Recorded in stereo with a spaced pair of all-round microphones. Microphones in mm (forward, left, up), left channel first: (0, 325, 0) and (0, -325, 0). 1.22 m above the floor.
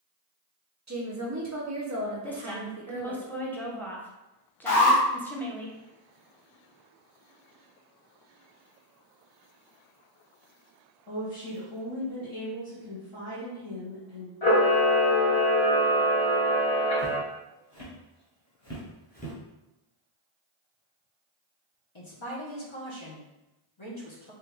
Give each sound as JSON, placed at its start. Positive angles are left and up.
{"t": 0.9, "sound": "a woman speaking", "side_deg": -25, "distance_m": 0.6}
{"t": 2.2, "sound": "a woman speaking", "side_deg": 5, "distance_m": 0.8}
{"t": 4.7, "sound": "an alarm", "side_deg": 65, "distance_m": 1.3}
{"t": 11.1, "sound": "a woman speaking", "side_deg": 50, "distance_m": 1.5}
{"t": 14.4, "sound": "a camera shutter", "side_deg": 65, "distance_m": 2.0}
{"t": 17.0, "sound": "footsteps", "side_deg": 50, "distance_m": 1.8}
{"t": 21.9, "sound": "a woman speaking", "side_deg": 45, "distance_m": 1.1}